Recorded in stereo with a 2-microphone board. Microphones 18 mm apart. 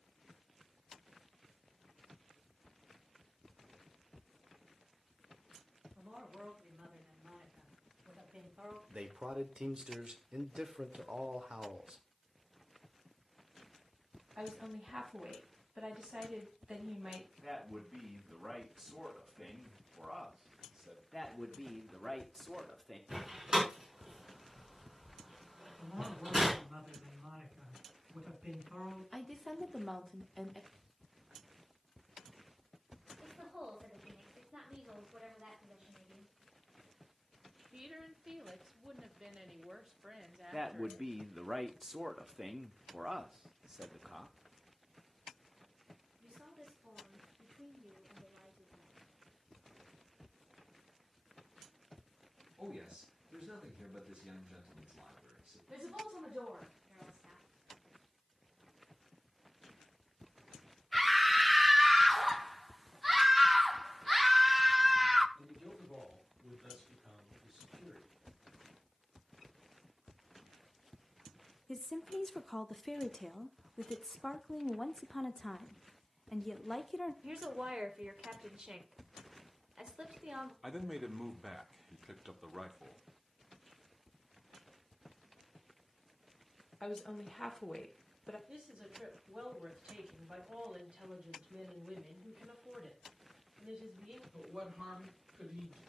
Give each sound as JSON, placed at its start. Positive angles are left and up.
{"t": 6.0, "sound": "a man speaking", "side_deg": -80, "distance_m": 5.5}
{"t": 8.9, "sound": "a man speaking", "side_deg": -55, "distance_m": 1.3}
{"t": 14.4, "sound": "a woman speaking", "side_deg": -70, "distance_m": 3.0}
{"t": 17.4, "sound": "a man speaking", "side_deg": -40, "distance_m": 3.5}
{"t": 21.1, "sound": "a man speaking", "side_deg": 25, "distance_m": 1.2}
{"t": 23.1, "sound": "a door slam", "side_deg": -55, "distance_m": 5.0}
{"t": 25.8, "sound": "a man speaking", "side_deg": -80, "distance_m": 6.5}
{"t": 29.1, "sound": "a woman speaking", "side_deg": -10, "distance_m": 1.3}
{"t": 30.7, "sound": "whispering", "side_deg": -25, "distance_m": 5.0}
{"t": 33.2, "sound": "a woman speaking", "side_deg": -70, "distance_m": 3.0}
{"t": 37.7, "sound": "a woman speaking", "side_deg": -35, "distance_m": 1.2}
{"t": 40.5, "sound": "a man speaking", "side_deg": -30, "distance_m": 0.7}
{"t": 46.2, "sound": "a woman speaking", "side_deg": -80, "distance_m": 4.5}
{"t": 52.6, "sound": "a man speaking", "side_deg": -75, "distance_m": 3.0}
{"t": 55.7, "sound": "a woman speaking", "side_deg": -75, "distance_m": 4.0}
{"t": 60.9, "sound": "a scream", "side_deg": -5, "distance_m": 0.7}
{"t": 65.4, "sound": "a man speaking", "side_deg": -45, "distance_m": 8.0}
{"t": 71.7, "sound": "a woman speaking", "side_deg": 30, "distance_m": 0.7}
{"t": 77.2, "sound": "a woman speaking", "side_deg": -60, "distance_m": 1.4}
{"t": 80.6, "sound": "a man speaking", "side_deg": -25, "distance_m": 1.1}
{"t": 86.8, "sound": "a woman speaking", "side_deg": 45, "distance_m": 1.5}
{"t": 88.5, "sound": "a woman speaking", "side_deg": -70, "distance_m": 3.5}
{"t": 94.3, "sound": "a woman speaking", "side_deg": -70, "distance_m": 6.0}